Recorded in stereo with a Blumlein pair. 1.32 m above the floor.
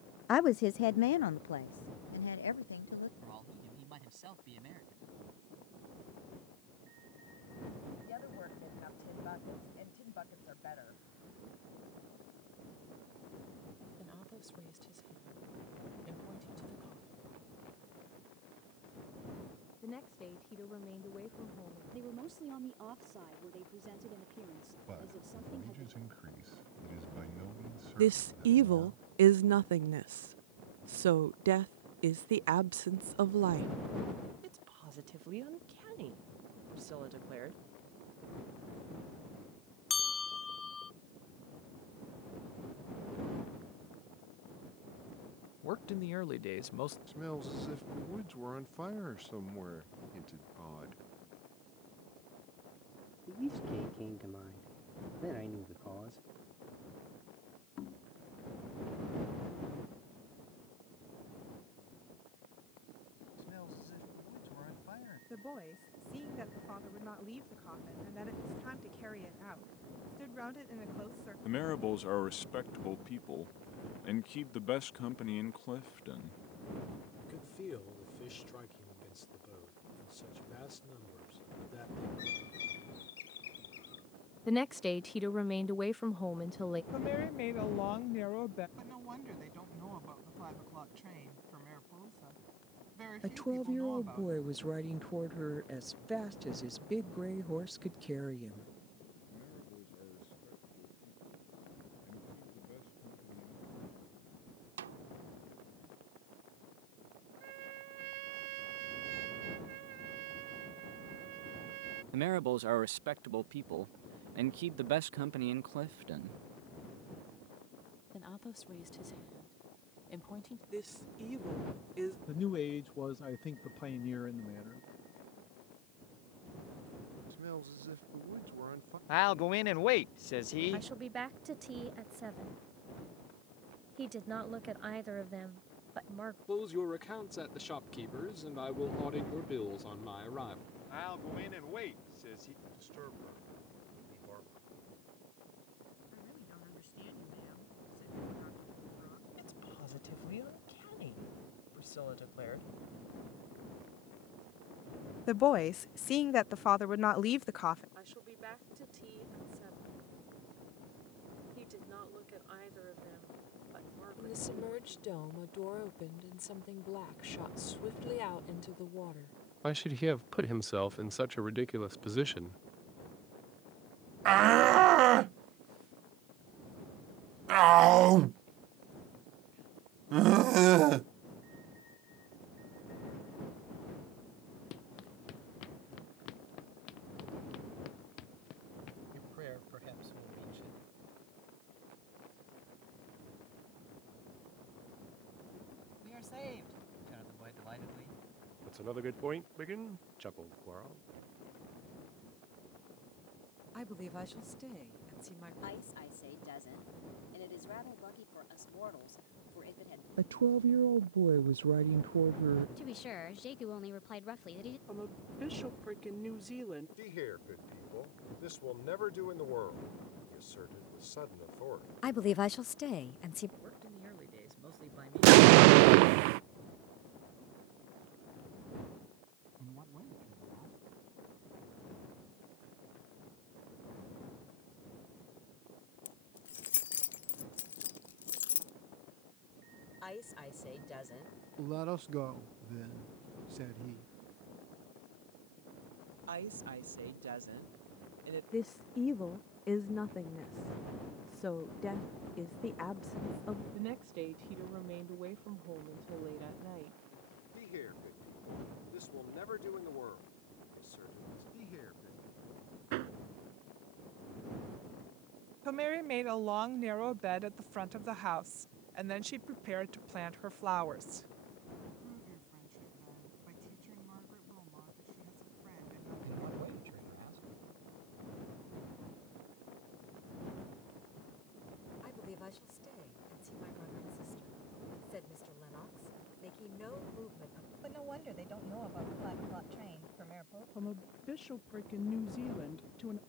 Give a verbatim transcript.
I was his head man on the place and had everything to look for. For all he knew, he might himself be American. The other workmen have tin buckets, and tin buckets are better. Then Athos raised his hand and pointed to the coffin. The next day, Tito remained away from home. They were mostly on the offside, where they presented an appearance but as if something had been... increase, it is by no means certain this evil is nothingness, so death is the absence of life. It's positively uncanny, Priscilla declared. Worked in the early days, most... Smells as if the woods were on fire somewhere, hinted Pod. The yeast cake came to mind. Then I knew the cause. Smells as if the woods were on fire. The boys, seeing that the father would not leave the coffin and that it was time to carry it out, stood round it in a close circle. The Marrables are respectable people and keep the best company in Clifton. You could feel the fish striking against the boat in such vast numbers that they... The next day, Tito remained away from home until late. Mary made a long, narrow bed. But no wonder they don't know about the five o'clock train for Mariposa. Very few a twelve-year-old boy it. was riding toward her as fast as his big gray horse could carry him. The Marrables are respectable people and keep the best company in Clifton. Then Athos raised his hand and pointing to this evil is... The New Age was, I think, the pioneer in the matter. It smells as if the woods were on fire. I'll go in and wait, says he. I shall be back to tea at seven. He did not look at either of them, but Mark... Close your accounts at the shopkeepers, and I will audit your bills on my arrival. I'll go in and wait, says he. Disturb her. Lady Barbara. I really don't understand you, ma'am, said Doctor Woodrow. It's positively uncanny, Priscilla declared. The boys, seeing that the father would not leave the coffin. I shall be back to tea at seven. He did not look at either of them, but Margaret... In the submerged dome, a door opened and something black shot swiftly out into the water. Why should he have put himself in such a ridiculous position? Ah! Ow! Ah! Your prayer perhaps will reach it. We are saved, shouted the boy delightedly. That's another good point, Biggin, chuckled Quarrel. I believe I shall stay and see my... Ice, I say, doesn't. And it is rather lucky for us mortals, for if it had... A twelve-year-old boy was riding toward her... To be sure, Jaku only replied roughly that he... I'm a bishopric in New Zealand. See here, good people. This will never do in the world, he asserted with sudden authority. I believe I shall stay and see... Worked in the early days, mostly by me. In what way, Trevor? Ice, I say, doesn't. Let us go, then, said he. Ice, I say, doesn't. And it this evil is nothingness, so death is the absence of... The next day, Tito remained away from home until late at night. Be here, good people. This will never do in the world. He asserted. Be here, good people. Pomeri made a long, narrow bed at the front of the house, and then she prepared to plant her flowers. Prove your friendship, then, by teaching Margaret Wilmot that she has a friend and not... In what way, Trader asked? I believe I shall stay and see my brother and sister, said Mister Lennox, making no movement of... But no wonder they don't know about the five o'clock train from Mariposa. From a bishopric in New Zealand to an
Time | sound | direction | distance
0.3 | a woman speaking | 30° left | ?
3.2 | a man speaking | 40° right | ?
8.1 | a woman speaking | 55° left | ?
14.0 | a woman speaking | 5° right | ?
19.8 | a woman speaking | 15° left | ?
21.9 | a woman speaking | 30° right | ?
24.9 | a man speaking | 30° right | ?
28.0 | a woman speaking | 60° right | ?
34.4 | a woman speaking | 40° right | ?
39.9 | a bell | 15° left | ?
45.6 | a man speaking | 45° left | ?
47.1 | a man speaking | 5° right | ?
53.3 | a man speaking | 5° right | ?
57.8 | knocking | 30° left | ?
63.4 | a man speaking | 60° left | ?
65.3 | a woman speaking | straight ahead | ?
71.5 | a man speaking | 35° left | ?
77.2 | a man speaking | 20° left | ?
82.2 | a bird | 60° left | ?
84.5 | a woman speaking | 5° left | ?
86.9 | a woman speaking | 40° left | ?
88.8 | a woman speaking | 20° right | ?
93.2 | a woman speaking | 5° right | ?
99.3 | a man speaking | 45° left | ?
104.8 | a snare drum | 65° right | ?
107.4 | a trumpet | 50° right | ?
112.1 | a man speaking | 55° right | ?
118.1 | a woman speaking | 15° left | ?
120.7 | a woman speaking | 5° right | ?
122.3 | a man speaking | 25° left | ?
127.3 | a man speaking | 65° right | ?
129.1 | a man speaking | 45° left | ?
130.7 | a woman speaking | 20° right | ?
136.5 | a man speaking | 15° left | ?
140.9 | a man speaking | 35° left | ?
142.6 | a man speaking | 40° right | ?
146.1 | a woman speaking | 55° left | ?
149.4 | a woman speaking | 60° left | ?
155.3 | a woman speaking | 35° left | ?
157.9 | a woman speaking | 35° right | ?
164.2 | a woman speaking | 45° left | ?
169.6 | a man speaking | 5° right | ?
174.2 | a shout | 35° right | ?
184.7 | running footsteps | 40° left | ?
189.1 | a man speaking | 50° right | ?
196.0 | a man speaking | 5° right | ?
198.7 | a man speaking | 20° right | ?
201.1 | knocking | 70° right | ?
203.7 | a woman speaking | straight ahead | ?
205.6 | a woman speaking | 60° left | ?
210.2 | a woman speaking | 65° right | ?
212.8 | a woman speaking | 30° left | ?
214.9 | a woman speaking | 5° right | ?
217.0 | a man speaking | 50° left | ?
222.0 | a woman speaking | 30° left | ?
223.6 | a man speaking | 25° right | ?
225.2 | an explosion | 45° right | ?
229.6 | a man speaking | 30° right | ?
236.1 | keys jangling | 60° left | ?
240.0 | a woman speaking | 10° left | ?
241.6 | a man speaking | 40° right | ?
246.3 | a woman speaking | 65° right | ?
248.5 | a woman speaking | 15° left | ?
253.7 | a woman speaking | 45° right | ?
257.6 | a man speaking | 65° left | ?
261.5 | a man speaking | 35° left | ?
262.9 | hammering | 50° right | ?
265.6 | a woman speaking | 35° right | ?
272.0 | a woman speaking | 40° right | ?
276.2 | a man speaking | 65° right | ?
282.0 | a woman speaking | 15° left | ?
287.8 | a woman speaking | 10° right | ?
290.8 | a woman speaking | 20° left | ?